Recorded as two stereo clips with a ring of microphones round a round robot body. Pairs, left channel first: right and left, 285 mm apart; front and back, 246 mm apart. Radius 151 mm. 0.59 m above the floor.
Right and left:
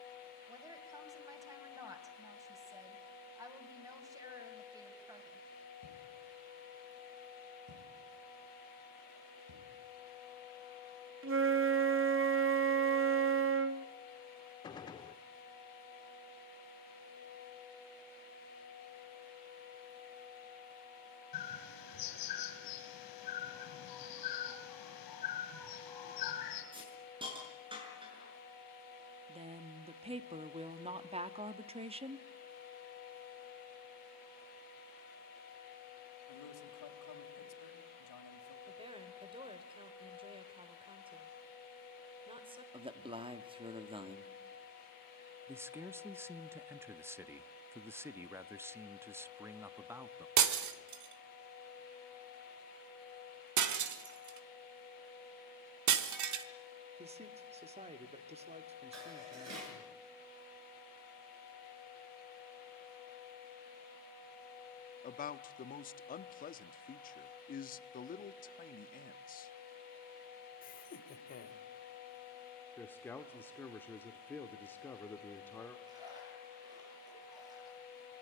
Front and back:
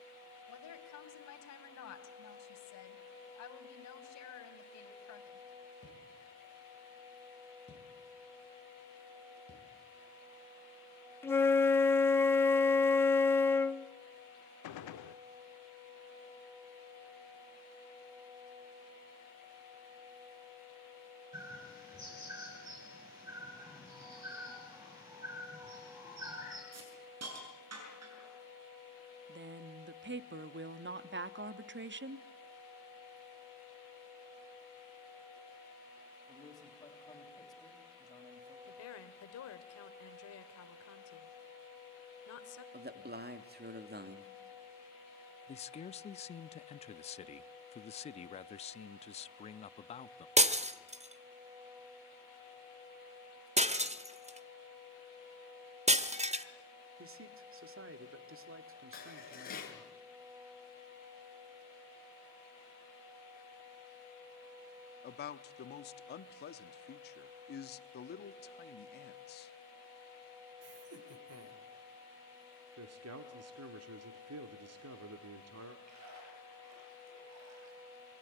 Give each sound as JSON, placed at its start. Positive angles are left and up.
{"t": 0.5, "sound": "a woman speaking", "azimuth_deg": 10, "distance_m": 3.5}
{"t": 5.8, "sound": "a thud", "azimuth_deg": 65, "distance_m": 5.5}
{"t": 11.2, "sound": "a flute", "azimuth_deg": 80, "distance_m": 1.2}
{"t": 14.6, "sound": "a gunshot", "azimuth_deg": -15, "distance_m": 0.5}
{"t": 21.3, "sound": "a bird", "azimuth_deg": -100, "distance_m": 5.5}
{"t": 26.7, "sound": "a hiss", "azimuth_deg": 165, "distance_m": 6.5}
{"t": 29.3, "sound": "a woman speaking", "azimuth_deg": 155, "distance_m": 0.9}
{"t": 36.3, "sound": "a man speaking", "azimuth_deg": -75, "distance_m": 3.5}
{"t": 38.7, "sound": "a woman speaking", "azimuth_deg": 20, "distance_m": 2.0}
{"t": 42.7, "sound": "a man speaking", "azimuth_deg": 155, "distance_m": 1.6}
{"t": 45.5, "sound": "a man speaking", "azimuth_deg": 20, "distance_m": 0.6}
{"t": 50.4, "sound": "breaking glass", "azimuth_deg": 115, "distance_m": 1.4}
{"t": 57.0, "sound": "a man speaking", "azimuth_deg": 155, "distance_m": 1.4}
{"t": 58.9, "sound": "dishes clattering", "azimuth_deg": 55, "distance_m": 6.5}
{"t": 65.0, "sound": "a man speaking", "azimuth_deg": -35, "distance_m": 0.9}
{"t": 70.6, "sound": "laughter", "azimuth_deg": -150, "distance_m": 1.9}
{"t": 72.8, "sound": "a man speaking", "azimuth_deg": -175, "distance_m": 1.3}
{"t": 75.9, "sound": "a splash", "azimuth_deg": 165, "distance_m": 8.0}